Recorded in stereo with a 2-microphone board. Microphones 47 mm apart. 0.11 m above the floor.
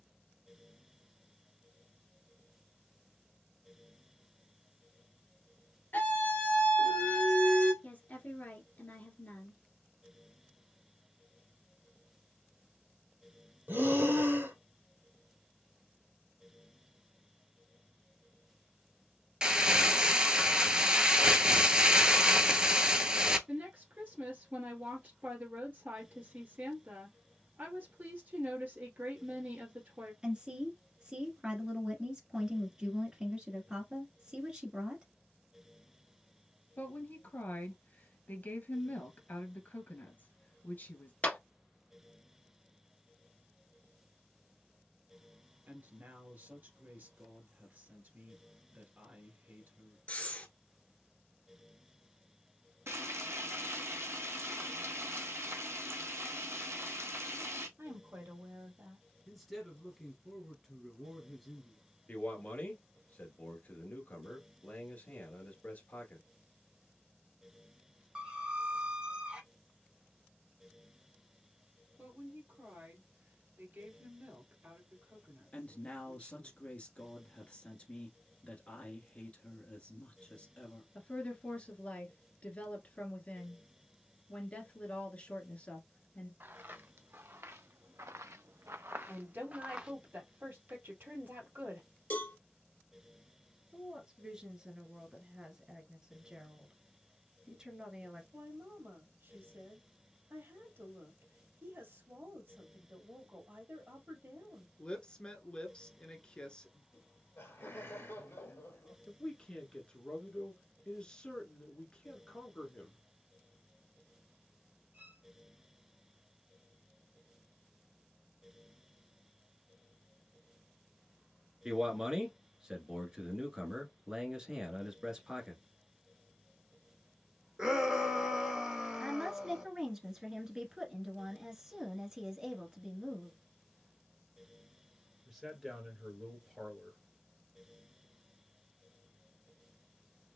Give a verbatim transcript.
He has every right, and I have none. The next Christmas, when I walked by the roadside to see Santa, I was pleased to notice a great many of the toy... And see, see, cried the little Whitneys, pointing with jubilant fingers to their papa. See what she brought? But when he cried, they gave him milk out of the coconuts, which he was... And now such grace God hath sent me, that I hate her. I am quite aware of that. Instead of looking forward to reward his Indian. Do you want money? Said Borg to the newcomer, laying his hand on his breast pocket. But when he cried, they gave him milk out of the coconut. And now such grace God hath sent me, that I hate her as much as ever. A further force of life developed from within, when death lit all the shortness up, and... And don't I hope that first picture turns out good. Who wants visions in a world that has Agnes and Gerald? He turned on Anne like, why, Mama, she said. I had to look. He has swallowed something that won't go either up or down. Lips met lips in a kiss. If we can't get to Ruggido, it is certain that we can't conquer him. Do you want money? Said Borg to the newcomer, laying his hand on his breast pocket. I must make arrangements for him to be put into one as soon as he is able to be moved. We sat down in her little parlor.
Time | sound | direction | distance
5.9 | a scream | 40° left (ahead or behind) | 2.5 m
7.8 | a woman speaking | 40° left (ahead or behind) | 1.9 m
13.7 | breathing | 50° right (ahead or behind) | 1.0 m
19.4 | crumpling | 20° right (ahead or behind) | 0.6 m
23.5 | a woman speaking | 40° right (ahead or behind) | 1.4 m
30.2 | a woman speaking | 20° right (ahead or behind) | 1.4 m
36.8 | a woman speaking | 40° left (ahead or behind) | 1.5 m
41.2 | a clap | 30° left (ahead or behind) | 1.2 m
45.7 | a woman speaking | 40° right (ahead or behind) | 2.0 m
50.1 | breathing | 30° left (ahead or behind) | 0.8 m
52.9 | frying | 75° right (ahead or behind) | 1.4 m
57.8 | a woman speaking | 60° right (ahead or behind) | 2 m
59.3 | a man speaking | centre (ahead or behind) | 1.6 m
62.1 | a man speaking | 35° left (ahead or behind) | 1.7 m
68.2 | a squeak | 20° right (ahead or behind) | 0.8 m
72.0 | a woman speaking | 45° right (ahead or behind) | 2.5 m
75.5 | a woman speaking | 30° left (ahead or behind) | 1.3 m
81.0 | a woman speaking | 30° left (ahead or behind) | 1.5 m
86.4 | footsteps | 50° right (ahead or behind) | 1.3 m
89.1 | a woman speaking | 55° right (ahead or behind) | 2 m
92.1 | a cowbell | 35° left (ahead or behind) | 2 m
93.7 | a woman speaking | 15° right (ahead or behind) | 1.6 m
98.3 | a woman speaking | 50° right (ahead or behind) | 1.9 m
104.8 | a woman speaking | 20° left (ahead or behind) | 1.1 m
106.9 | laughter | 55° left (ahead or behind) | 1.9 m
109.1 | a man speaking | 20° left (ahead or behind) | 1.2 m
114.9 | a violin | 45° right (ahead or behind) | 2.5 m
121.7 | a man speaking | 15° right (ahead or behind) | 1.1 m
127.6 | a shout | 15° right (ahead or behind) | 1.4 m
129.0 | a woman speaking | 15° right (ahead or behind) | 1.1 m
135.2 | a man speaking | 5° right (ahead or behind) | 1.4 m